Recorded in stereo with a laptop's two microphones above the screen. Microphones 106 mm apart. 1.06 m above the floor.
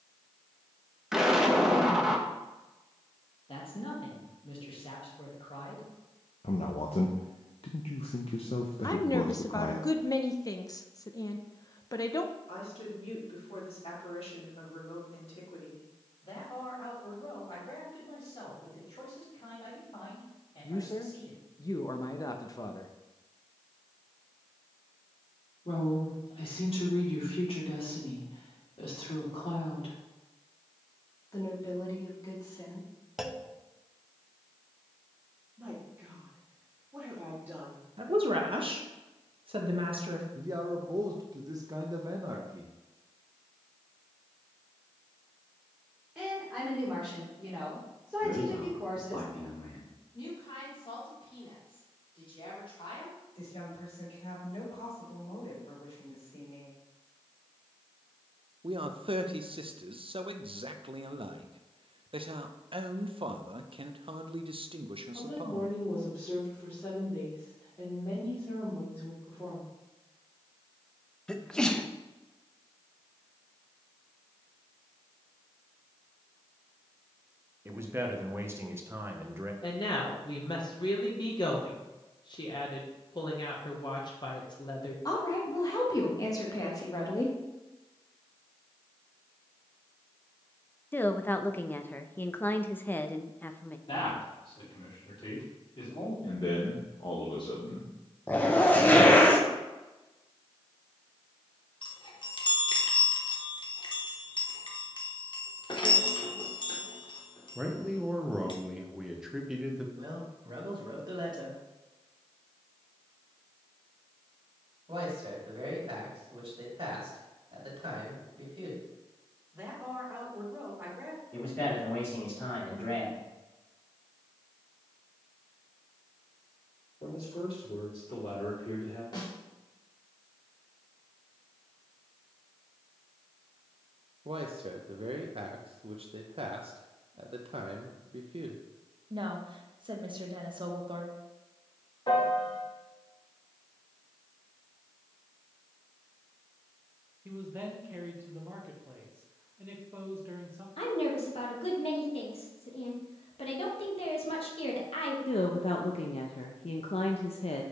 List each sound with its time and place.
1.1 s an explosion: 5° right (ahead or behind), 0.7 m
3.5 s a man speaking: 60° left (ahead or behind), 1.6 m
6.4 s a man speaking: 70° left (ahead or behind), 0.6 m
8.8 s a woman speaking: 35° left (ahead or behind), 0.7 m
12.5 s a woman speaking: 70° left (ahead or behind), 2.5 m
16.2 s a man speaking: 70° left (ahead or behind), 2.5 m
20.6 s a man speaking: 35° left (ahead or behind), 0.6 m
25.6 s a woman speaking: 60° left (ahead or behind), 3 m
31.3 s a woman speaking: 35° left (ahead or behind), 2.5 m
33.2 s a clunk: 5° right (ahead or behind), 0.5 m
35.6 s a woman speaking: 20° right (ahead or behind), 2.5 m
38.0 s a woman speaking: 60° right (ahead or behind), 1.0 m
40.4 s a man speaking: 35° right (ahead or behind), 0.9 m
46.1 s a woman speaking: 10° right (ahead or behind), 2.5 m
48.2 s a man speaking: 45° left (ahead or behind), 1.1 m
50.1 s a woman speaking: 55° left (ahead or behind), 2 m
53.4 s a woman speaking: 70° left (ahead or behind), 2.5 m
58.6 s a man speaking: 60° right (ahead or behind), 0.5 m
65.1 s a woman speaking: 20° left (ahead or behind), 2.5 m
71.3 s a sneeze: 10° left (ahead or behind), 0.6 m
77.7 s a man speaking: 25° right (ahead or behind), 0.8 m
79.6 s a woman speaking: 45° left (ahead or behind), 0.9 m
85.0 s a woman speaking: 35° left (ahead or behind), 1.3 m
90.9 s a woman speaking: 20° left (ahead or behind), 0.6 m
93.9 s a man speaking: 60° left (ahead or behind), 2.5 m
96.2 s a man speaking: 50° left (ahead or behind), 0.9 m
98.3 s a zipper: 15° left (ahead or behind), 0.7 m
101.8 s a chime: 50° left (ahead or behind), 0.8 m
107.5 s a man speaking: 5° right (ahead or behind), 0.7 m
110.0 s a man speaking: 45° right (ahead or behind), 1.4 m
114.9 s a man speaking: 60° right (ahead or behind), 2 m
119.5 s a man speaking: 20° right (ahead or behind), 3 m
121.3 s a man speaking: 20° left (ahead or behind), 3 m
127.0 s a man speaking: 65° left (ahead or behind), 2.5 m
129.1 s a snare drum: 40° left (ahead or behind), 2 m
134.2 s a man speaking: 65° right (ahead or behind), 0.5 m
139.1 s a woman speaking: 50° right (ahead or behind), 0.8 m
142.1 s a piano: 45° left (ahead or behind), 1.5 m
147.2 s a man speaking: 20° right (ahead or behind), 0.8 m
150.8 s a woman speaking: 65° left (ahead or behind), 1.6 m
155.3 s a woman speaking: 70° left (ahead or behind), 0.6 m